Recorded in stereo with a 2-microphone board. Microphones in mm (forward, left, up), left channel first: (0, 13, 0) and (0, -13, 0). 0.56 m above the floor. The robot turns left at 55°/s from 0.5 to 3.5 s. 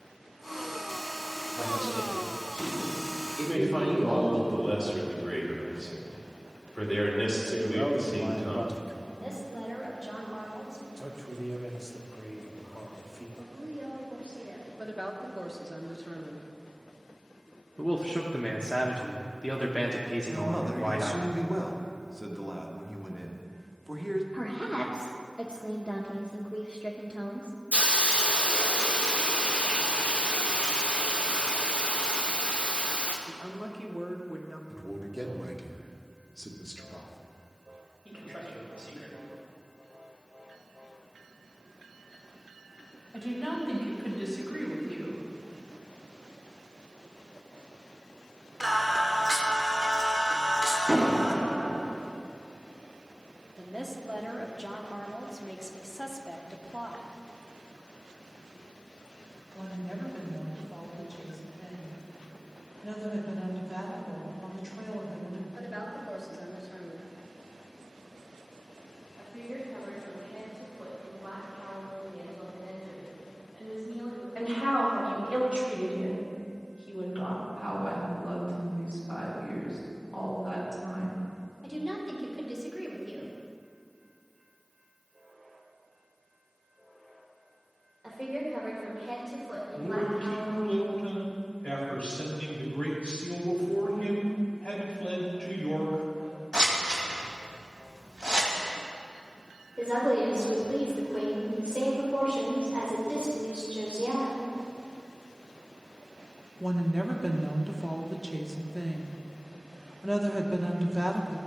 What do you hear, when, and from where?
1.5 s a man speaking: 40° left, 4 m; by 4.4 s 70° right, 4 m
3.4 s a man speaking: 15° left (ahead or behind), 2 m; by 8.6 s 20° left (ahead or behind), 2 m
7.6 s a man speaking: 30° left (ahead or behind), 0.7 m
9.0 s a woman speaking: 25° right (ahead or behind), 2.5 m
11.0 s a man speaking: 10° left (ahead or behind), 1.0 m
13.4 s a woman speaking: 45° right (ahead or behind), 2.0 m
14.8 s a woman speaking: 5° left (ahead or behind), 0.9 m
17.8 s a man speaking: 25° left (ahead or behind), 0.7 m
20.3 s a man speaking: 15° left (ahead or behind), 1.0 m
24.3 s a woman speaking: 30° left (ahead or behind), 0.8 m
27.7 s a hiss: 55° left (ahead or behind), 1.0 m
33.3 s a woman speaking: 15° right (ahead or behind), 0.9 m
34.7 s a man speaking: 5° left (ahead or behind), 0.9 m
38.0 s a man speaking: 50° right (ahead or behind), 3.5 m
43.1 s a woman speaking: centre (ahead or behind), 3.5 m
48.6 s singing: 15° right (ahead or behind), 1.1 m
50.9 s an explosion: 30° right (ahead or behind), 1.5 m
53.6 s a woman speaking: 5° right (ahead or behind), 0.9 m
59.5 s a woman speaking: 15° right (ahead or behind), 2.5 m
65.5 s a woman speaking: 5° right (ahead or behind), 2.5 m
69.2 s a woman speaking: 40° right (ahead or behind), 2.5 m
74.3 s a woman speaking: 45° right (ahead or behind), 3 m
77.6 s a woman speaking: 35° right (ahead or behind), 3.5 m
81.6 s a woman speaking: 15° right (ahead or behind), 1.9 m
88.0 s a woman speaking: 20° right (ahead or behind), 1.7 m
89.8 s a man speaking: 30° left (ahead or behind), 2 m
96.5 s scissors: 30° right (ahead or behind), 2 m
99.8 s a woman speaking: 55° right (ahead or behind), 1.7 m
106.6 s a woman speaking: 5° left (ahead or behind), 0.7 m